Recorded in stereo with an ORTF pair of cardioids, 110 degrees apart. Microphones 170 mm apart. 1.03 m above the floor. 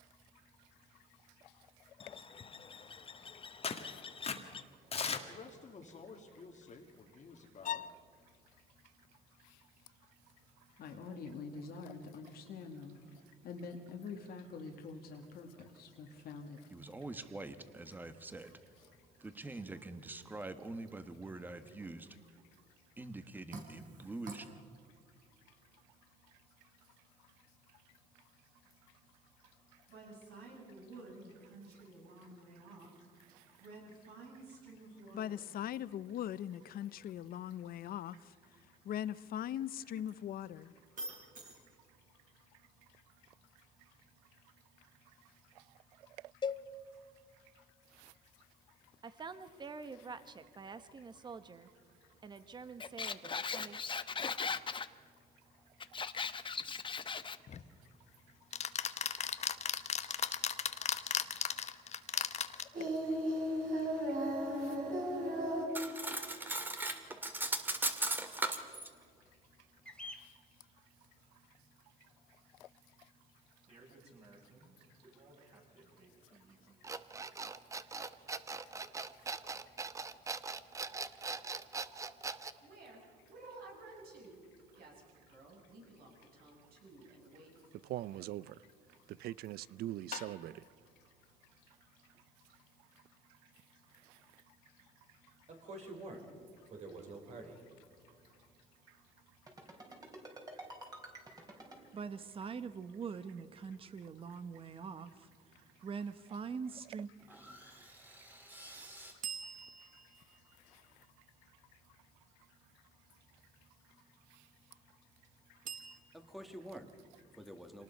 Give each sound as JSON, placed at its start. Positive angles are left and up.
{"t": 2.0, "sound": "a bird", "azimuth_deg": 30, "distance_m": 0.8}
{"t": 3.6, "sound": "tearing paper", "azimuth_deg": 35, "distance_m": 1.8}
{"t": 5.3, "sound": "a man speaking", "azimuth_deg": 40, "distance_m": 1.9}
{"t": 7.7, "sound": "a violin", "azimuth_deg": 50, "distance_m": 0.5}
{"t": 10.8, "sound": "a woman speaking", "azimuth_deg": 65, "distance_m": 1.9}
{"t": 16.7, "sound": "a man speaking", "azimuth_deg": -10, "distance_m": 1.4}
{"t": 23.5, "sound": "dripping", "azimuth_deg": -50, "distance_m": 5.0}
{"t": 29.9, "sound": "a woman speaking", "azimuth_deg": -70, "distance_m": 9.0}
{"t": 35.1, "sound": "a woman speaking", "azimuth_deg": 65, "distance_m": 0.7}
{"t": 41.0, "sound": "breaking glass", "azimuth_deg": -50, "distance_m": 6.5}
{"t": 46.4, "sound": "a cowbell", "azimuth_deg": 25, "distance_m": 0.6}
{"t": 49.0, "sound": "a woman speaking", "azimuth_deg": -25, "distance_m": 1.3}
{"t": 52.8, "sound": "a squeak", "azimuth_deg": 30, "distance_m": 0.8}
{"t": 57.5, "sound": "ticking", "azimuth_deg": 40, "distance_m": 1.0}
{"t": 62.7, "sound": "singing", "azimuth_deg": -55, "distance_m": 7.5}
{"t": 65.8, "sound": "cutlery clinking", "azimuth_deg": -10, "distance_m": 1.9}
{"t": 69.8, "sound": "a bird", "azimuth_deg": 5, "distance_m": 2.0}
{"t": 73.7, "sound": "a man speaking", "azimuth_deg": -35, "distance_m": 7.5}
{"t": 76.8, "sound": "an alarm clock", "azimuth_deg": -20, "distance_m": 0.8}
{"t": 82.6, "sound": "a woman speaking", "azimuth_deg": -60, "distance_m": 9.0}
{"t": 87.7, "sound": "a man speaking", "azimuth_deg": -70, "distance_m": 0.6}
{"t": 90.1, "sound": "tapping", "azimuth_deg": 55, "distance_m": 1.8}
{"t": 95.5, "sound": "a man speaking", "azimuth_deg": -40, "distance_m": 5.0}
{"t": 99.5, "sound": "a ringtone", "azimuth_deg": -20, "distance_m": 4.5}
{"t": 101.9, "sound": "a woman speaking", "azimuth_deg": -30, "distance_m": 1.0}
{"t": 107.2, "sound": "sawing", "azimuth_deg": -10, "distance_m": 3.0}
{"t": 109.2, "sound": "a bell", "azimuth_deg": -50, "distance_m": 1.3}
{"t": 116.1, "sound": "a man speaking", "azimuth_deg": 0, "distance_m": 2.0}